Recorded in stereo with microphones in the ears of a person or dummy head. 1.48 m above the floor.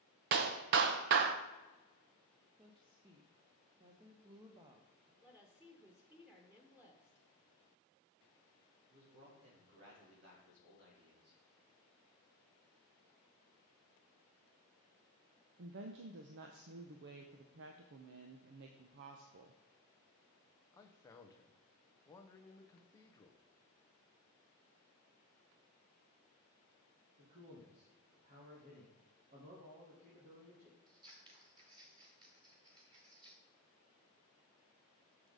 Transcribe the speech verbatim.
Let's see. Nothing flew about. Let us see whose feet are nimblest. He was brought in gradually back to his old ideas. Invention does not smooth the way for the practical man and make them possible. I found him, wandering in the cathedral. The coolness, the power of hitting, above all the capability of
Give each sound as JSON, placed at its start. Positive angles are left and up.
{"t": 0.3, "sound": "a clap", "side_deg": -60, "distance_m": 0.7}
{"t": 2.6, "sound": "a woman speaking", "side_deg": -30, "distance_m": 0.9}
{"t": 5.2, "sound": "a woman speaking", "side_deg": -10, "distance_m": 1.4}
{"t": 8.9, "sound": "a man speaking", "side_deg": -50, "distance_m": 3.0}
{"t": 15.6, "sound": "a woman speaking", "side_deg": -50, "distance_m": 0.7}
{"t": 20.7, "sound": "a man speaking", "side_deg": 20, "distance_m": 1.0}
{"t": 27.2, "sound": "a man speaking", "side_deg": -40, "distance_m": 1.9}
{"t": 30.9, "sound": "scissors", "side_deg": -30, "distance_m": 2.0}